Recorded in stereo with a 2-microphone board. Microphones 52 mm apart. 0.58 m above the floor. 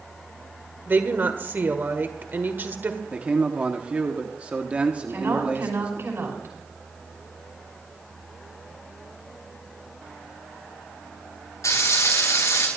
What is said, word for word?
They do not see alike, and each is different. They came upon a few, but so dense and cannot, interlaced. Cannot, cannot.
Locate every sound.
0.9 s a woman speaking: 40° right (ahead or behind), 1.5 m
3.1 s a man speaking: 25° right (ahead or behind), 1.0 m
5.1 s a woman speaking: 60° right (ahead or behind), 4.5 m
11.6 s frying: 85° left, 8 m